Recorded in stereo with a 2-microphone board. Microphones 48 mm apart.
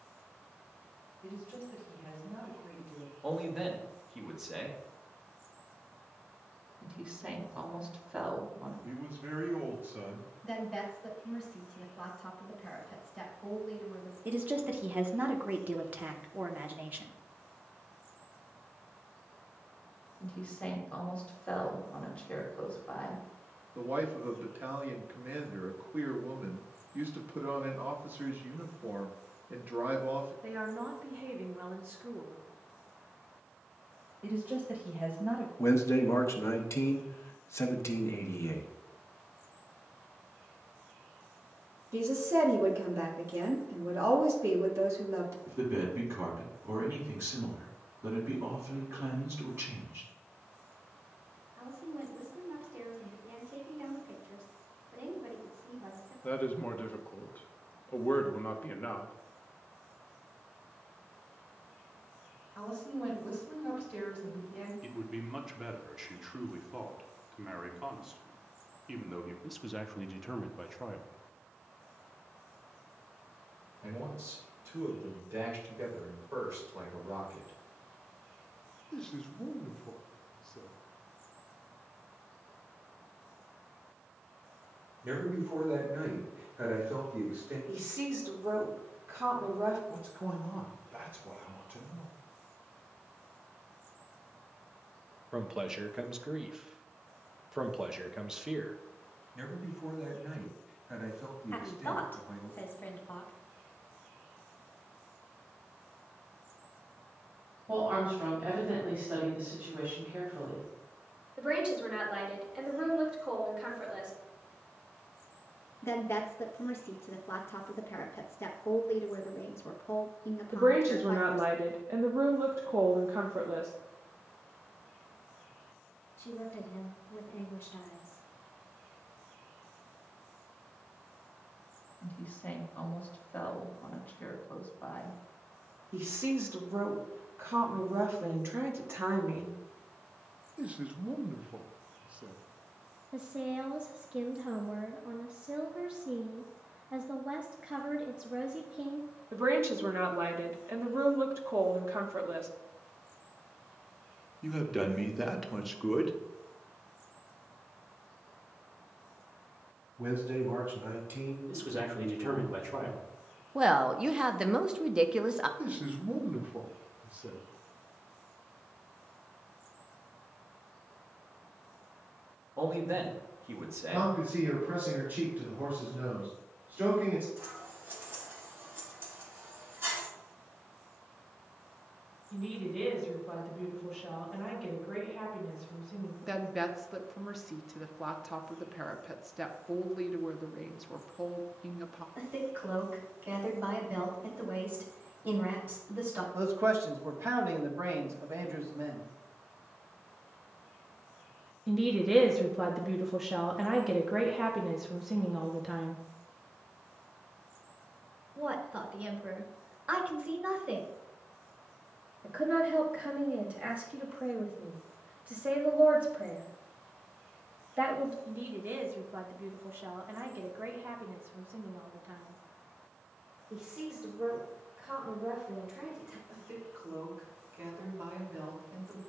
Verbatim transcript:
It is just that he has not a great deal of... Only then, he would say. And he sank, almost fell on it. He was very old, son. Then Beth slipped from her seat to the flat top of the parapet, stepped boldly to where the... It is just that he has not a great deal of tact or imagination. And he sank, almost fell on a chair close by. The wife of a battalion commander, a queer woman, used to put on an officer's uniform and drive off. They are not behaving well in school. It is just that he has not a... Wednesday, March nineteenth, seventeen eighty-eight. Jesus said he would come back again and would always be with those who loved him. If the bed be carpet or anything similar, let it be often cleansed or changed. Allison went whistling upstairs and began taking down the pictures, but anybody could see by the... That is more difficult. A word will not be enough. Allison went whistling upstairs and began... It would be much better, she truly thought, to marry Coniston, even though he... This was actually determined by trial. And once, two of them dashed together and burst like a rocket. This is wonderful, so... Never before that night had I felt the extent... He seized a rope, caught the rough... What's going on? That's what I want to know. From pleasure comes grief. From pleasure comes fear. Never before that night had I felt the extent of my... Says friend Fox. Paul Armstrong evidently studied the situation carefully. The branches were not lighted, and the room looked cold and comfortless. Then Beth slipped from her seat to the flat top of the parapet, stepped boldly to where the reins were pulled. The branches were not lighted, and the room looked cold and comfortless. She looked at him with anguished eyes. And he sank, almost fell on a chair close by. He seized a rope, caught me roughly, and tried to tie me. This is wonderful, he said. The sails skimmed homeward on a silver sea as the west covered its rosy pink. The branches were not lighted, and the room looked cold and comfortless. You have done me that much good. Wednesday, March nineteenth. This was actually determined by trial. Well, you have the most ridiculous... This is wonderful, he said. Only then, he would say. Tom could see her pressing her cheek to the horse's nose, stroking its... Indeed it is, replied the beautiful shell, and I get a great happiness from singing. Then Beth slipped from her seat to the flat top of the parapet, stepped boldly to where the reins were pulling upon. A thick cloak, gathered by a belt at the waist, enwraps the stock. Those questions were pounding in the brains of Andrew's men. Indeed it is, replied the beautiful shell, and I get a great happiness from singing all the time. What, thought the emperor, I can see nothing. I could not help coming in to ask you to pray with me, to say the Lord's Prayer. That will... Indeed it is, replied the beautiful shell, and I get a great happiness from singing all the time. He seized a rope, caught me roughly, and tried to tie a thick cloak, gathered by a belt, and the...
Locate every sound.
1.2 s a woman speaking: 45° right (ahead or behind), 3 m
3.2 s a man speaking: 10° right (ahead or behind), 1.2 m
6.8 s a woman speaking: 25° right (ahead or behind), 1.5 m
8.8 s a man speaking: 45° right (ahead or behind), 0.9 m
10.4 s a woman speaking: 5° right (ahead or behind), 3 m
14.2 s a woman speaking: 40° right (ahead or behind), 0.8 m
20.2 s a woman speaking: 25° left (ahead or behind), 1.5 m
23.8 s a man speaking: 45° right (ahead or behind), 1.0 m
30.4 s a woman speaking: 45° right (ahead or behind), 0.8 m
34.2 s a woman speaking: 45° right (ahead or behind), 3.5 m
35.6 s a man speaking: 75° left (ahead or behind), 0.8 m
41.9 s a woman speaking: 80° right, 1.6 m
45.5 s a man speaking: 75° right (ahead or behind), 3 m
51.5 s a woman speaking: 60° right (ahead or behind), 2.0 m
56.2 s a woman speaking: 35° left (ahead or behind), 0.8 m
62.5 s a woman speaking: 35° right (ahead or behind), 3.5 m
64.8 s a man speaking: 10° right (ahead or behind), 0.8 m
69.4 s a man speaking: centre (ahead or behind), 0.6 m
73.8 s a man speaking: 75° right (ahead or behind), 3 m
78.9 s a man speaking: 15° left (ahead or behind), 0.8 m
85.0 s a man speaking: 55° right (ahead or behind), 1.4 m
87.7 s a woman speaking: 80° right, 1.9 m
89.9 s a man speaking: 45° right (ahead or behind), 2 m
95.3 s a man speaking: 15° right (ahead or behind), 0.7 m
99.3 s a man speaking: 20° right (ahead or behind), 1.2 m
101.5 s a woman speaking: 45° left (ahead or behind), 1.3 m
107.7 s a woman speaking: 55° right (ahead or behind), 2.5 m
111.4 s a woman speaking: 20° right (ahead or behind), 2.0 m
115.8 s a woman speaking: 60° left (ahead or behind), 0.8 m
120.5 s a woman speaking: 70° right (ahead or behind), 0.6 m
126.2 s a woman speaking: 55° left (ahead or behind), 1.1 m
132.0 s a woman speaking: 35° left (ahead or behind), 1.4 m
135.9 s a woman speaking: 60° right (ahead or behind), 1.1 m
140.6 s a man speaking: 25° right (ahead or behind), 0.6 m
143.1 s a woman speaking: 25° right (ahead or behind), 0.6 m
149.3 s a woman speaking: 65° right (ahead or behind), 1.0 m
154.4 s a man speaking: centre (ahead or behind), 0.8 m
160.0 s a man speaking: 50° right (ahead or behind), 2.5 m
161.5 s a man speaking: 75° right (ahead or behind), 1.8 m
163.6 s a woman speaking: 20° right (ahead or behind), 0.5 m
165.6 s a man speaking: 35° right (ahead or behind), 0.8 m
172.6 s a man speaking: 65° right (ahead or behind), 1.2 m
173.9 s a man speaking: 45° right (ahead or behind), 2.5 m
177.4 s scissors: 55° right (ahead or behind), 1.8 m
182.3 s a woman speaking: 10° right (ahead or behind), 3.5 m
186.2 s a woman speaking: 5° right (ahead or behind), 0.7 m
192.2 s a woman speaking: 50° right (ahead or behind), 2.5 m
196.3 s a man speaking: 70° right (ahead or behind), 1.1 m
201.7 s a woman speaking: 5° right (ahead or behind), 0.7 m
208.4 s a woman speaking: 30° right (ahead or behind), 1.1 m
212.2 s a woman speaking: 30° right (ahead or behind), 1.4 m
218.2 s a woman speaking: 50° right (ahead or behind), 0.9 m
223.5 s a woman speaking: 35° right (ahead or behind), 1.3 m
226.3 s a woman speaking: 80° right, 2.5 m